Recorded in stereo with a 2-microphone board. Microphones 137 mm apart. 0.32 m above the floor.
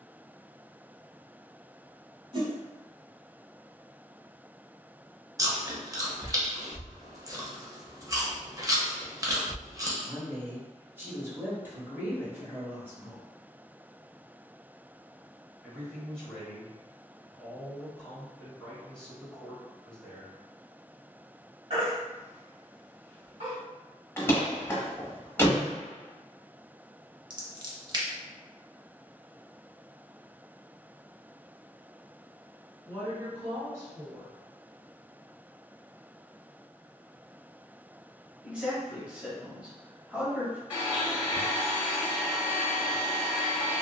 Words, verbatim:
One day, she was whipped for grieving for her lost bowl. Everything was ready. All the pomp and brightness of the court was there. What are your claws for? Exactly, said Holmes. However,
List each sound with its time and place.
2.3 s a whoosh: 40° right (ahead or behind), 0.7 m
5.4 s chewing: 25° right (ahead or behind), 0.6 m
10.0 s a woman speaking: 15° right (ahead or behind), 0.9 m
15.6 s a man speaking: 5° left (ahead or behind), 1.3 m
21.7 s a baby crying: 55° right (ahead or behind), 1.3 m
24.2 s a door slam: 15° left (ahead or behind), 0.8 m
27.3 s scissors: 35° right (ahead or behind), 0.6 m
32.9 s a woman speaking: 55° right (ahead or behind), 2.0 m
38.4 s a man speaking: 10° right (ahead or behind), 1.3 m
40.7 s a blender: 10° right (ahead or behind), 1.7 m